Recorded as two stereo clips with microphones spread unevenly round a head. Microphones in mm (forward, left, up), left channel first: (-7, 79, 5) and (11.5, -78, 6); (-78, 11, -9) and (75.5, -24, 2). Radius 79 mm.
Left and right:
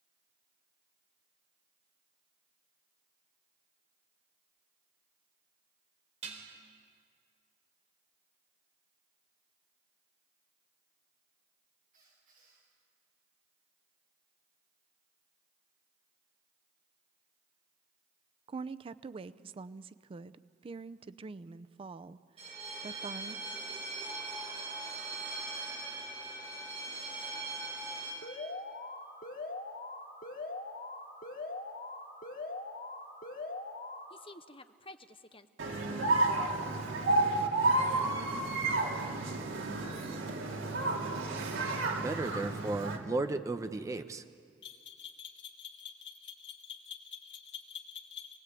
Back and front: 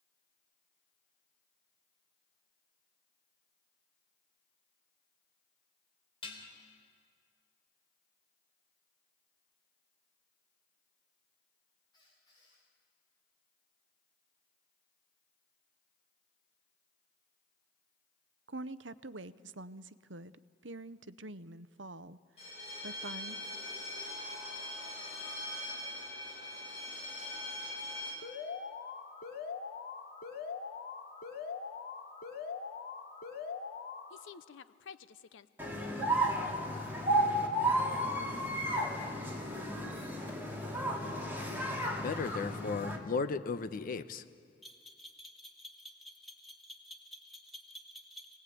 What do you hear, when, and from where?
6.2 s dishes clattering: 135° right, 3.5 m
11.9 s a squeak: 125° right, 9.5 m
18.5 s a woman speaking: 25° right, 0.6 m
22.4 s a bell: 140° right, 7.5 m
28.2 s an alarm: 135° left, 2.0 m
34.1 s a woman speaking: 155° left, 0.8 m
35.6 s a scream: 90° right, 4 m
42.0 s a man speaking: 155° right, 0.9 m
44.6 s a bell: 75° left, 1.6 m